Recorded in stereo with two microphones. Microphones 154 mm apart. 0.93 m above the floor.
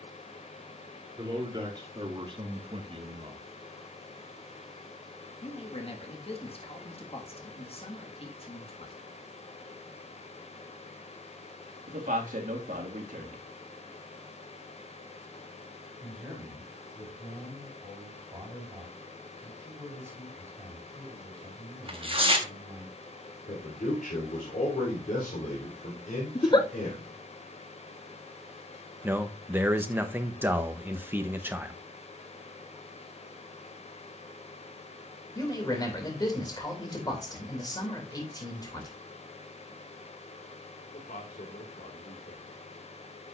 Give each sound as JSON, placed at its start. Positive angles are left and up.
{"t": 1.2, "sound": "a man speaking", "side_deg": -25, "distance_m": 3.0}
{"t": 5.4, "sound": "a man speaking", "side_deg": 40, "distance_m": 1.7}
{"t": 11.9, "sound": "a man speaking", "side_deg": -65, "distance_m": 2.0}
{"t": 16.0, "sound": "a man speaking", "side_deg": -15, "distance_m": 5.5}
{"t": 21.9, "sound": "tearing paper", "side_deg": -35, "distance_m": 1.4}
{"t": 23.5, "sound": "a man speaking", "side_deg": 75, "distance_m": 3.5}
{"t": 26.4, "sound": "a giggle", "side_deg": 30, "distance_m": 0.9}
{"t": 29.0, "sound": "a man speaking", "side_deg": -15, "distance_m": 0.9}
{"t": 35.4, "sound": "a man speaking", "side_deg": 25, "distance_m": 3.0}
{"t": 40.9, "sound": "a man speaking", "side_deg": 75, "distance_m": 2.5}